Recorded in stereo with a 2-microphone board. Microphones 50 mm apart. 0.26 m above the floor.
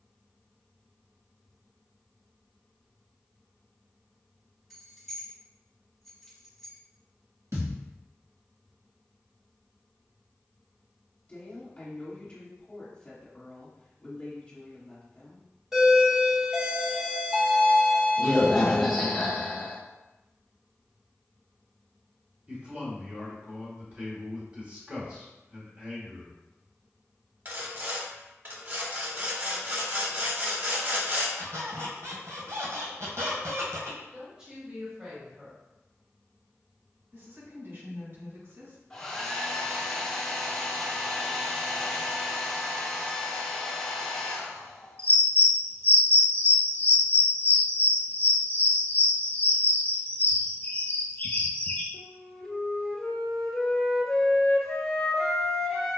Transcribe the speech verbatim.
Dale, I know you drink port, said the Earl, when Lady Julia left them. Io cara la segreta. He flung the article on the table with disgust and anger. Don't you be afraid of her. This is a condition known to have existed.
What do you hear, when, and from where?
4.7 s keys jangling: 5° left (ahead or behind), 1.2 m
7.5 s a thud: 70° right (ahead or behind), 1.5 m
11.3 s a woman speaking: 25° left (ahead or behind), 1.5 m
15.7 s a doorbell: 5° right (ahead or behind), 1.3 m
22.5 s a man speaking: 25° right (ahead or behind), 1.8 m
27.4 s sawing: 40° right (ahead or behind), 0.7 m
31.4 s a squeak: 75° right (ahead or behind), 1.1 m
34.1 s a woman speaking: 20° right (ahead or behind), 1.5 m
37.1 s a woman speaking: 55° right (ahead or behind), 1.5 m
38.9 s a hair dryer: 5° left (ahead or behind), 1.6 m
45.0 s a bird: 40° left (ahead or behind), 0.8 m
51.9 s a flute: 5° left (ahead or behind), 1.0 m